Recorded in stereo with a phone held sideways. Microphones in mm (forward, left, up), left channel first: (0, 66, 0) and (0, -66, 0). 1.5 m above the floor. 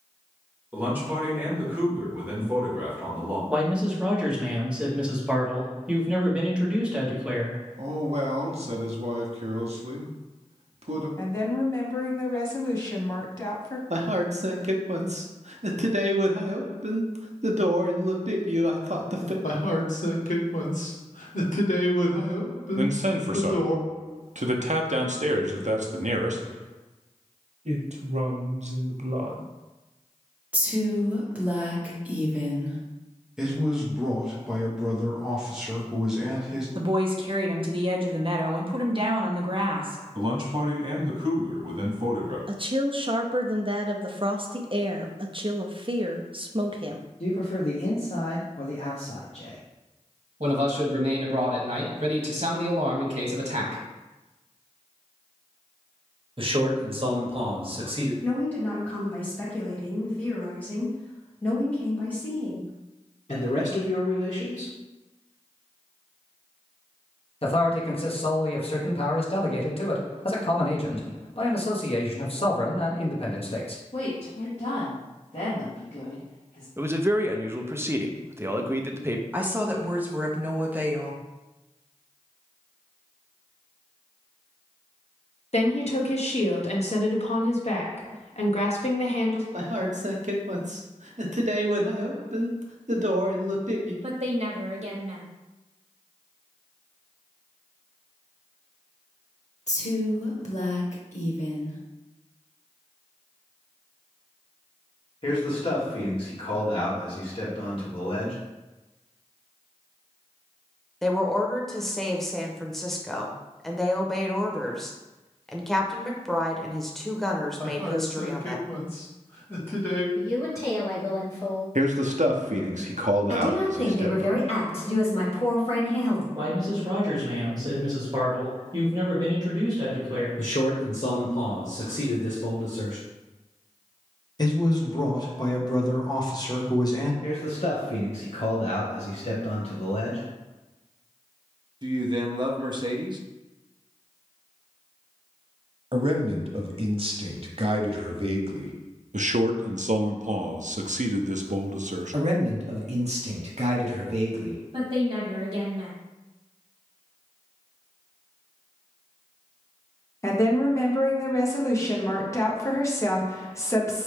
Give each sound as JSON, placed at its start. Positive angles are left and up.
{"t": 0.7, "sound": "a man speaking", "side_deg": -15, "distance_m": 1.7}
{"t": 3.5, "sound": "a man speaking", "side_deg": -5, "distance_m": 1.2}
{"t": 7.8, "sound": "a man speaking", "side_deg": -55, "distance_m": 0.7}
{"t": 11.2, "sound": "a woman speaking", "side_deg": 30, "distance_m": 0.7}
{"t": 13.9, "sound": "a man speaking", "side_deg": -60, "distance_m": 0.7}
{"t": 19.4, "sound": "a man speaking", "side_deg": 80, "distance_m": 1.1}
{"t": 22.8, "sound": "a man speaking", "side_deg": -70, "distance_m": 0.6}
{"t": 27.6, "sound": "a woman speaking", "side_deg": -65, "distance_m": 0.9}
{"t": 30.5, "sound": "a woman speaking", "side_deg": -10, "distance_m": 1.4}
{"t": 33.4, "sound": "a man speaking", "side_deg": -5, "distance_m": 0.9}
{"t": 36.8, "sound": "a woman speaking", "side_deg": -40, "distance_m": 0.8}
{"t": 40.1, "sound": "a man speaking", "side_deg": -45, "distance_m": 0.8}
{"t": 42.5, "sound": "a woman speaking", "side_deg": -40, "distance_m": 0.6}
{"t": 47.2, "sound": "a man speaking", "side_deg": 55, "distance_m": 0.7}
{"t": 50.4, "sound": "a man speaking", "side_deg": -70, "distance_m": 1.1}
{"t": 56.4, "sound": "a man speaking", "side_deg": -45, "distance_m": 1.1}
{"t": 58.2, "sound": "a woman speaking", "side_deg": 15, "distance_m": 1.9}
{"t": 63.3, "sound": "a man speaking", "side_deg": 60, "distance_m": 1.5}
{"t": 67.4, "sound": "a man speaking", "side_deg": 50, "distance_m": 0.9}
{"t": 73.9, "sound": "a woman speaking", "side_deg": 55, "distance_m": 1.3}
{"t": 76.8, "sound": "a man speaking", "side_deg": -20, "distance_m": 0.5}
{"t": 79.3, "sound": "a woman speaking", "side_deg": -15, "distance_m": 0.8}
{"t": 85.5, "sound": "a woman speaking", "side_deg": 60, "distance_m": 1.0}
{"t": 89.5, "sound": "a man speaking", "side_deg": -70, "distance_m": 0.9}
{"t": 94.0, "sound": "a woman speaking", "side_deg": -55, "distance_m": 1.0}
{"t": 99.7, "sound": "a woman speaking", "side_deg": 65, "distance_m": 1.0}
{"t": 105.2, "sound": "a man speaking", "side_deg": 40, "distance_m": 2.0}
{"t": 111.0, "sound": "a woman speaking", "side_deg": 0, "distance_m": 0.6}
{"t": 117.6, "sound": "a man speaking", "side_deg": 15, "distance_m": 1.9}
{"t": 120.2, "sound": "a woman speaking", "side_deg": 20, "distance_m": 1.7}
{"t": 121.8, "sound": "a man speaking", "side_deg": -70, "distance_m": 0.6}
{"t": 123.3, "sound": "a woman speaking", "side_deg": 50, "distance_m": 1.7}
{"t": 126.3, "sound": "a man speaking", "side_deg": -30, "distance_m": 1.2}
{"t": 130.4, "sound": "a man speaking", "side_deg": 65, "distance_m": 0.9}
{"t": 134.4, "sound": "a man speaking", "side_deg": 30, "distance_m": 0.9}
{"t": 137.2, "sound": "a man speaking", "side_deg": 55, "distance_m": 1.0}
{"t": 141.8, "sound": "a man speaking", "side_deg": -35, "distance_m": 0.6}
{"t": 145.9, "sound": "a man speaking", "side_deg": -45, "distance_m": 0.7}
{"t": 149.1, "sound": "a man speaking", "side_deg": -75, "distance_m": 0.5}
{"t": 152.1, "sound": "a man speaking", "side_deg": -60, "distance_m": 1.1}
{"t": 154.7, "sound": "a woman speaking", "side_deg": -35, "distance_m": 1.4}
{"t": 160.2, "sound": "a woman speaking", "side_deg": 25, "distance_m": 1.0}